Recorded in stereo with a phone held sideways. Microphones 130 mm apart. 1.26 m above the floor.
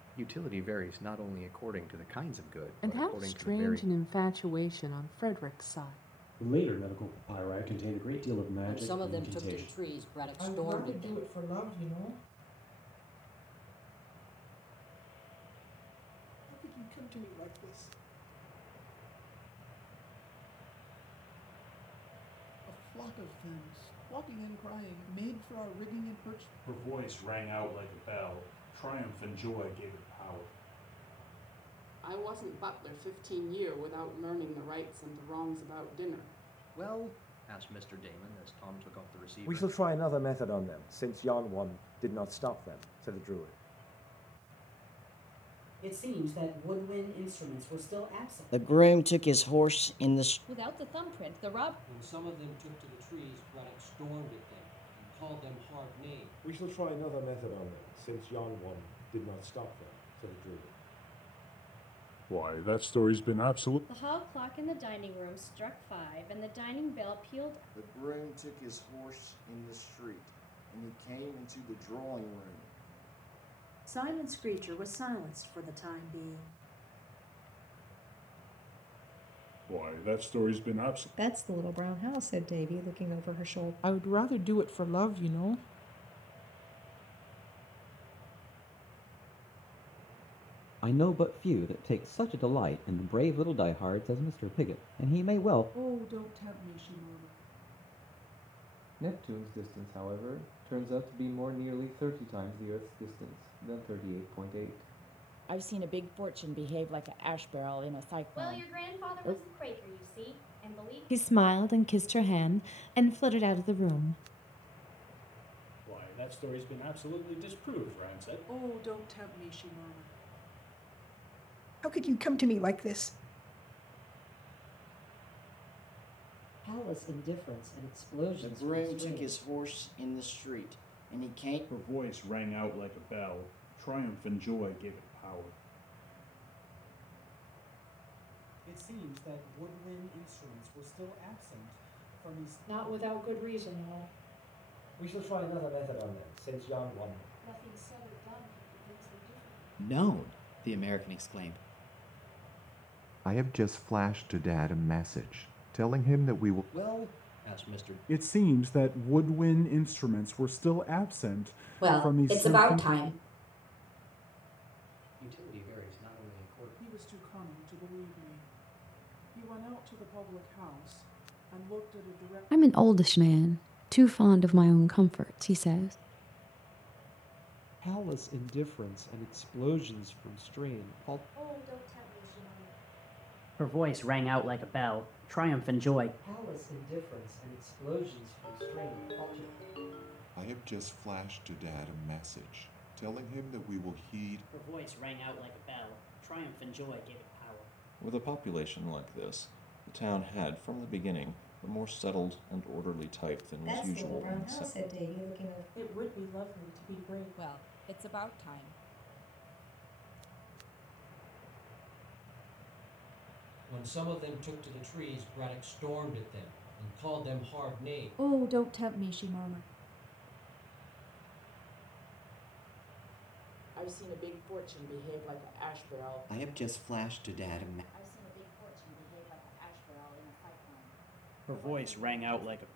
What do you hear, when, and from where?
0.2 s a man speaking: 15° right (ahead or behind), 1.2 m
2.8 s a woman speaking: 35° left (ahead or behind), 0.8 m
6.4 s a man speaking: 50° left (ahead or behind), 2 m
8.6 s a man speaking: 40° left (ahead or behind), 2.5 m
10.4 s a woman speaking: 55° left (ahead or behind), 6 m
16.5 s a man speaking: 70° left (ahead or behind), 3.5 m
22.7 s a man speaking: 45° left (ahead or behind), 2.5 m
26.7 s a man speaking: 50° left (ahead or behind), 8 m
32.0 s a woman speaking: 40° right (ahead or behind), 3.5 m
36.8 s a man speaking: 10° left (ahead or behind), 2.5 m
39.5 s a man speaking: 25° left (ahead or behind), 1.3 m
45.8 s a man speaking: 80° right, 5.5 m
48.5 s a man speaking: 60° left (ahead or behind), 0.6 m
50.5 s a woman speaking: 50° right (ahead or behind), 1.7 m
51.9 s a man speaking: 55° right (ahead or behind), 8 m
56.4 s a man speaking: 80° left, 3 m
62.3 s a man speaking: 40° left (ahead or behind), 0.6 m
63.9 s a woman speaking: 85° left, 2.5 m
67.8 s a man speaking: 25° left (ahead or behind), 3 m
73.9 s a woman speaking: 20° right (ahead or behind), 3.5 m
79.7 s a man speaking: 75° right (ahead or behind), 1.8 m
81.2 s a woman speaking: 80° right, 1.6 m
83.8 s a woman speaking: 50° left (ahead or behind), 0.6 m
90.8 s a man speaking: 60° left (ahead or behind), 0.6 m
95.7 s a woman speaking: 55° right (ahead or behind), 2 m
99.0 s a man speaking: 45° right (ahead or behind), 1.6 m
105.5 s a woman speaking: 50° right (ahead or behind), 0.7 m
108.3 s a woman speaking: 10° left (ahead or behind), 6.5 m
111.1 s a woman speaking: 65° left (ahead or behind), 1.1 m
115.9 s a man speaking: 75° left (ahead or behind), 3.5 m
118.5 s a woman speaking: 5° left (ahead or behind), 3 m
121.8 s a man speaking: 5° left (ahead or behind), 1.3 m
126.6 s a man speaking: 70° left (ahead or behind), 2.5 m
128.4 s a man speaking: 80° left, 2 m
131.7 s a man speaking: 65° left (ahead or behind), 1.6 m
138.7 s a man speaking: 65° right (ahead or behind), 6.5 m
142.7 s a woman speaking: 70° right (ahead or behind), 4.5 m
145.0 s a man speaking: 60° left (ahead or behind), 6 m
147.4 s a woman speaking: 65° right (ahead or behind), 10 m
149.8 s a man speaking: 75° left (ahead or behind), 1.3 m
153.2 s a man speaking: 10° right (ahead or behind), 0.5 m
156.7 s a man speaking: 75° left (ahead or behind), 3 m
158.1 s a man speaking: 15° left (ahead or behind), 0.6 m
161.8 s a woman speaking: 45° right (ahead or behind), 4.5 m
165.2 s a man speaking: 55° right (ahead or behind), 8.5 m
166.8 s a woman speaking: 35° right (ahead or behind), 3 m
172.5 s a woman speaking: centre (ahead or behind), 0.5 m
177.8 s a man speaking: 55° left (ahead or behind), 1.0 m
181.3 s a woman speaking: 25° right (ahead or behind), 8 m
183.6 s a man speaking: centre (ahead or behind), 1.2 m
186.2 s a man speaking: centre (ahead or behind), 6 m
188.4 s a ringtone: 50° left (ahead or behind), 3 m
190.4 s a man speaking: 65° right (ahead or behind), 1.7 m
194.5 s a man speaking: 70° left (ahead or behind), 3.5 m
198.0 s a man speaking: 75° left (ahead or behind), 1.5 m
203.7 s a woman speaking: 85° left, 8.5 m
205.8 s a woman speaking: 25° left (ahead or behind), 6.5 m
207.4 s a woman speaking: 45° left (ahead or behind), 1.7 m
213.7 s a man speaking: 75° right (ahead or behind), 7 m
218.2 s a woman speaking: 45° right (ahead or behind), 1.6 m
223.8 s a woman speaking: 40° right (ahead or behind), 4 m
226.3 s a man speaking: 80° left, 2.5 m
227.9 s a woman speaking: 30° left (ahead or behind), 10 m
231.5 s a man speaking: 70° right (ahead or behind), 1.3 m